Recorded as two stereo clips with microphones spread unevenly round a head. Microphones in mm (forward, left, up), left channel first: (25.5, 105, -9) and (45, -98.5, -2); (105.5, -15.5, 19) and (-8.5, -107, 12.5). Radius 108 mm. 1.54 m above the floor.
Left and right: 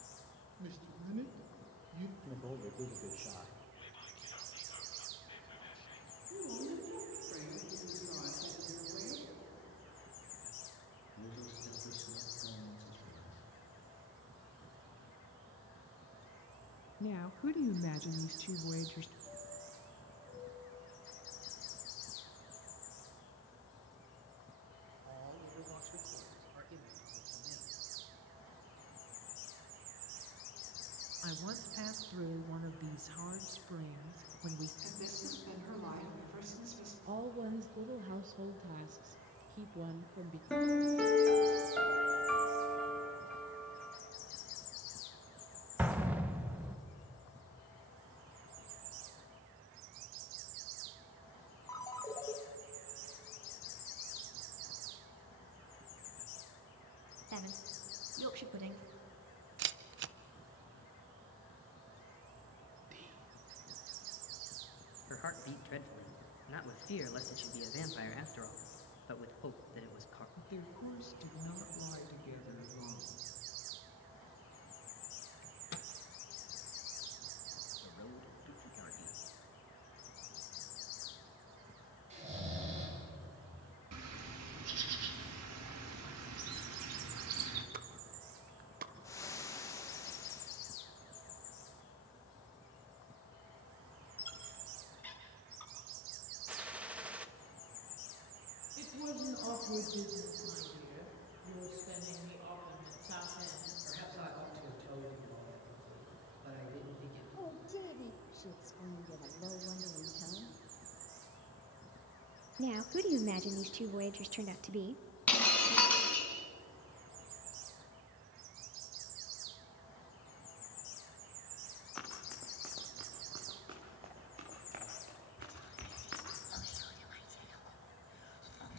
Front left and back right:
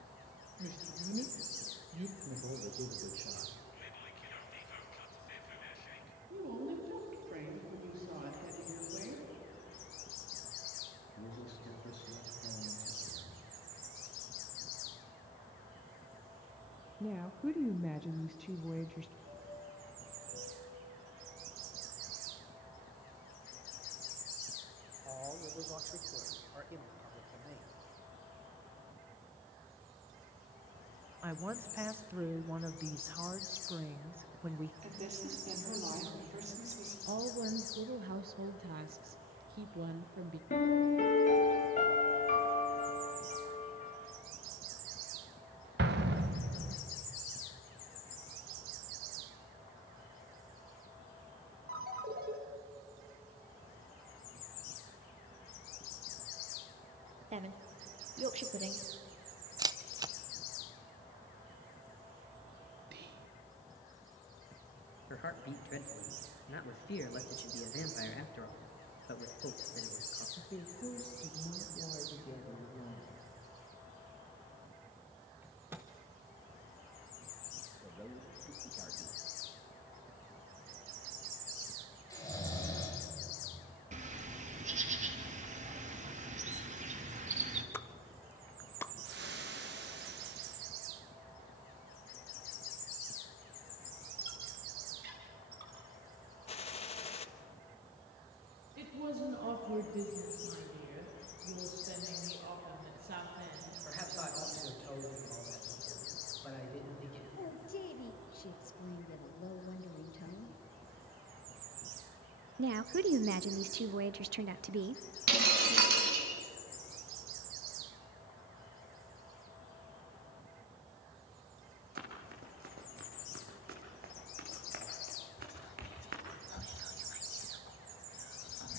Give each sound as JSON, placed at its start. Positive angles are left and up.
{"t": 0.6, "sound": "a man speaking", "azimuth_deg": -120, "distance_m": 2.0}
{"t": 2.2, "sound": "a man speaking", "azimuth_deg": -170, "distance_m": 1.3}
{"t": 3.7, "sound": "whispering", "azimuth_deg": 30, "distance_m": 2.5}
{"t": 6.3, "sound": "a woman speaking", "azimuth_deg": -125, "distance_m": 3.5}
{"t": 11.2, "sound": "a man speaking", "azimuth_deg": 65, "distance_m": 3.0}
{"t": 17.0, "sound": "a woman speaking", "azimuth_deg": 130, "distance_m": 0.5}
{"t": 19.2, "sound": "a chime", "azimuth_deg": -160, "distance_m": 8.0}
{"t": 25.1, "sound": "a man speaking", "azimuth_deg": -65, "distance_m": 1.7}
{"t": 31.2, "sound": "a woman speaking", "azimuth_deg": -65, "distance_m": 1.1}
{"t": 34.8, "sound": "a woman speaking", "azimuth_deg": -100, "distance_m": 4.0}
{"t": 37.0, "sound": "a woman speaking", "azimuth_deg": -140, "distance_m": 0.9}
{"t": 40.5, "sound": "a piano", "azimuth_deg": 10, "distance_m": 4.5}
{"t": 45.8, "sound": "an explosion", "azimuth_deg": -165, "distance_m": 1.1}
{"t": 51.7, "sound": "a ringtone", "azimuth_deg": 170, "distance_m": 1.4}
{"t": 57.3, "sound": "a woman speaking", "azimuth_deg": -95, "distance_m": 1.1}
{"t": 59.6, "sound": "a camera shutter", "azimuth_deg": -80, "distance_m": 0.7}
{"t": 62.9, "sound": "whispering", "azimuth_deg": -145, "distance_m": 1.4}
{"t": 65.1, "sound": "a man speaking", "azimuth_deg": 75, "distance_m": 1.5}
{"t": 70.4, "sound": "a woman speaking", "azimuth_deg": 105, "distance_m": 1.8}
{"t": 75.4, "sound": "a microwave", "azimuth_deg": 140, "distance_m": 0.8}
{"t": 77.8, "sound": "a man speaking", "azimuth_deg": 130, "distance_m": 2.0}
{"t": 82.1, "sound": "snoring", "azimuth_deg": -25, "distance_m": 6.5}
{"t": 83.9, "sound": "a bird", "azimuth_deg": -105, "distance_m": 2.5}
{"t": 87.7, "sound": "a pop", "azimuth_deg": -35, "distance_m": 1.1}
{"t": 89.0, "sound": "frying", "azimuth_deg": 175, "distance_m": 1.4}
{"t": 94.2, "sound": "a squeak", "azimuth_deg": 180, "distance_m": 3.0}
{"t": 96.5, "sound": "a gunshot", "azimuth_deg": 0, "distance_m": 1.3}
{"t": 98.8, "sound": "a woman speaking", "azimuth_deg": -135, "distance_m": 2.5}
{"t": 103.8, "sound": "a man speaking", "azimuth_deg": -45, "distance_m": 8.0}
{"t": 107.3, "sound": "a woman speaking", "azimuth_deg": 20, "distance_m": 1.9}
{"t": 112.6, "sound": "a woman speaking", "azimuth_deg": -140, "distance_m": 0.6}
{"t": 115.3, "sound": "breaking glass", "azimuth_deg": 180, "distance_m": 3.5}
{"t": 122.0, "sound": "running footsteps", "azimuth_deg": -175, "distance_m": 3.5}
{"t": 125.4, "sound": "whispering", "azimuth_deg": 60, "distance_m": 2.5}